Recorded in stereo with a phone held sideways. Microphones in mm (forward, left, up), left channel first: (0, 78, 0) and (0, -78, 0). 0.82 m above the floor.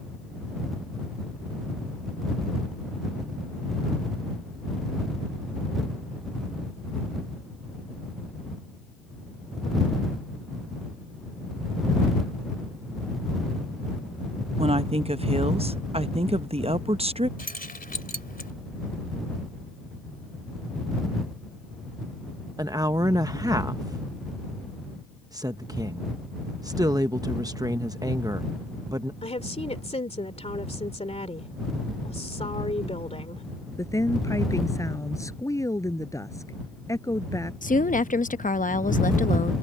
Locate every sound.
14.6 s a woman speaking: 40° right (ahead or behind)
17.4 s keys jangling: 65° left (ahead or behind)
22.6 s a woman speaking: 25° right (ahead or behind)
29.2 s a woman speaking: 40° left (ahead or behind)
33.8 s a woman speaking: 20° left (ahead or behind)
37.6 s a woman speaking: 55° left (ahead or behind)